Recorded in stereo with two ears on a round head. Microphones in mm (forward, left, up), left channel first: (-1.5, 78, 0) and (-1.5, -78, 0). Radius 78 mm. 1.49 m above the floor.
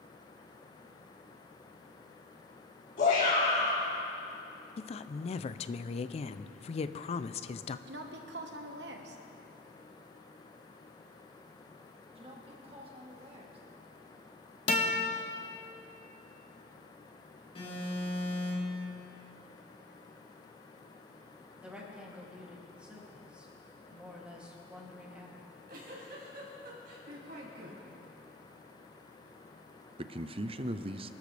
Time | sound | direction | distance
3.0 | a shout | 50° left (ahead or behind) | 4 m
4.8 | a woman speaking | 35° left (ahead or behind) | 0.5 m
7.9 | a woman speaking | 75° right (ahead or behind) | 1.5 m
12.2 | a woman speaking | 35° right (ahead or behind) | 1.6 m
14.7 | a guitar | 35° left (ahead or behind) | 1.4 m
17.6 | an alarm | 35° left (ahead or behind) | 5 m
21.6 | a woman speaking | 5° right (ahead or behind) | 3 m
25.4 | a giggle | 60° right (ahead or behind) | 3.5 m
30.0 | a man speaking | 35° right (ahead or behind) | 0.5 m